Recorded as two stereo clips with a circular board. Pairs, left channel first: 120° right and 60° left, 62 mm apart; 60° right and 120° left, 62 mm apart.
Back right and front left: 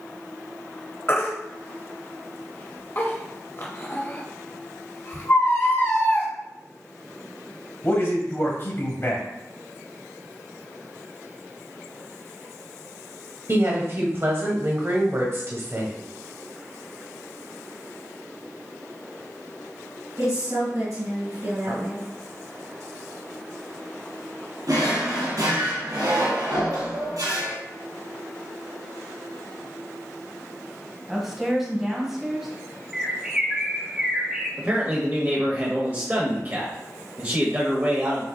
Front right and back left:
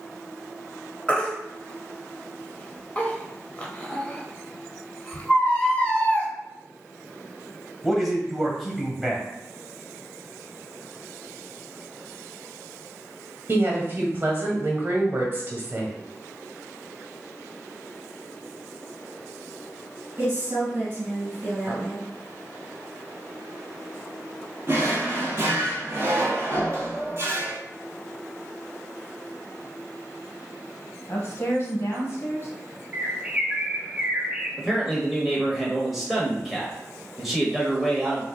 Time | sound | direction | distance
1.1 | a baby crying | 110° right | 0.8 m
7.8 | a man speaking | 150° right | 1.6 m
13.5 | a woman speaking | 80° left | 1.5 m
20.2 | a woman speaking | 65° left | 2.5 m
24.7 | a drawer | 70° left | 2 m
31.1 | a woman speaking | 25° right | 1.7 m
32.9 | a bird | 105° left | 0.8 m
34.6 | a man speaking | 35° left | 1.0 m